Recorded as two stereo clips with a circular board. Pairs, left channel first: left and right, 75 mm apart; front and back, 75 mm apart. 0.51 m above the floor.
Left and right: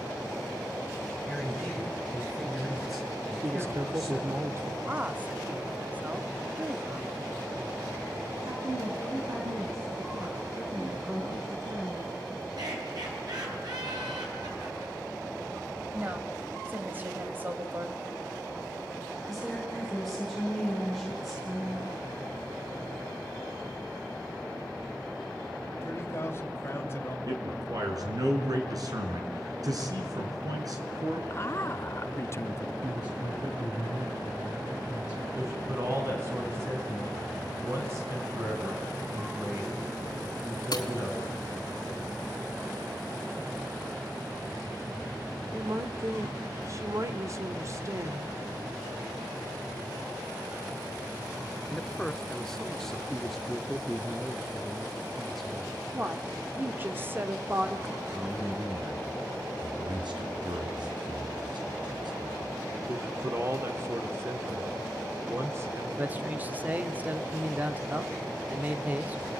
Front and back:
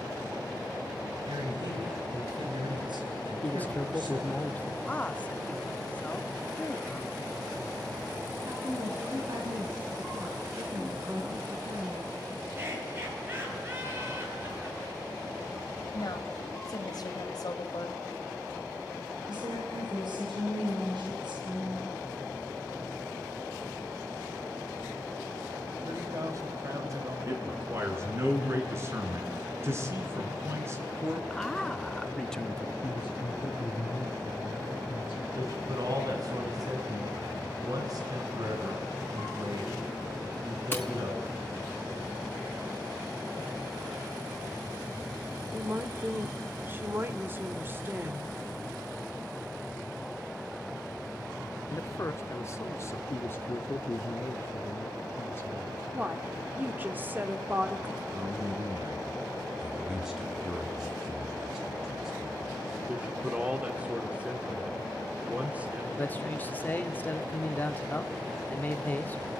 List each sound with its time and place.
1.3 s a man speaking: 175° right, 7 m
3.4 s a man speaking: 60° right, 1.2 m
4.9 s a woman speaking: 50° right, 0.7 m
8.4 s a woman speaking: 140° right, 5.5 m
12.6 s laughter: 115° right, 8.5 m
15.9 s a woman speaking: 25° right, 3 m
19.3 s a woman speaking: straight behind, 6.5 m
25.8 s a man speaking: 145° left, 3 m
27.3 s a man speaking: 125° right, 5 m
31.3 s a man speaking: 75° left, 0.7 m
32.8 s a man speaking: 60° right, 3.5 m
35.4 s a man speaking: 145° right, 4.5 m
40.7 s breaking glass: 65° left, 2 m
45.5 s a woman speaking: 125° right, 1.5 m
51.7 s a man speaking: 10° left, 1.2 m
53.1 s a man speaking: straight ahead, 0.8 m
55.9 s a woman speaking: 130° right, 1.3 m
58.1 s a man speaking: 140° right, 5 m
59.6 s a man speaking: 95° right, 4.5 m
62.9 s a man speaking: 120° right, 1.4 m
66.0 s a man speaking: 45° right, 1.1 m